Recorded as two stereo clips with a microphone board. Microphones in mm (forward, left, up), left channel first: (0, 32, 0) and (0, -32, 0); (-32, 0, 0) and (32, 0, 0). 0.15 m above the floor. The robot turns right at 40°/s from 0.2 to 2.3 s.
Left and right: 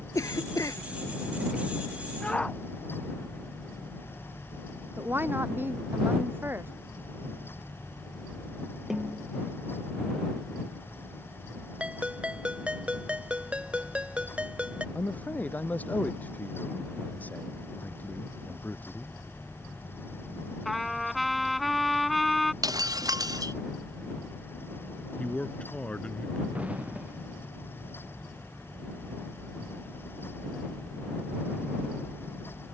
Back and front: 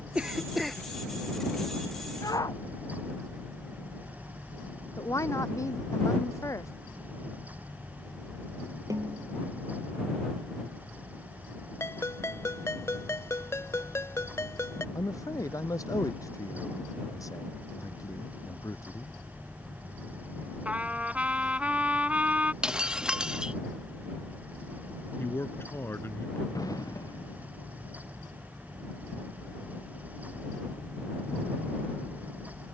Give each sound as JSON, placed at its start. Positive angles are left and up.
{"t": 0.1, "sound": "a cough", "azimuth_deg": 70}
{"t": 2.2, "sound": "a shout", "azimuth_deg": 160}
{"t": 5.0, "sound": "a woman speaking", "azimuth_deg": -145}
{"t": 8.9, "sound": "a snare drum", "azimuth_deg": -5}
{"t": 11.8, "sound": "a ringtone", "azimuth_deg": -155}
{"t": 14.9, "sound": "a man speaking", "azimuth_deg": 155}
{"t": 20.6, "sound": "a trumpet", "azimuth_deg": 0}
{"t": 22.6, "sound": "breaking glass", "azimuth_deg": -75}
{"t": 25.2, "sound": "a man speaking", "azimuth_deg": 150}
{"t": 26.5, "sound": "an explosion", "azimuth_deg": -160}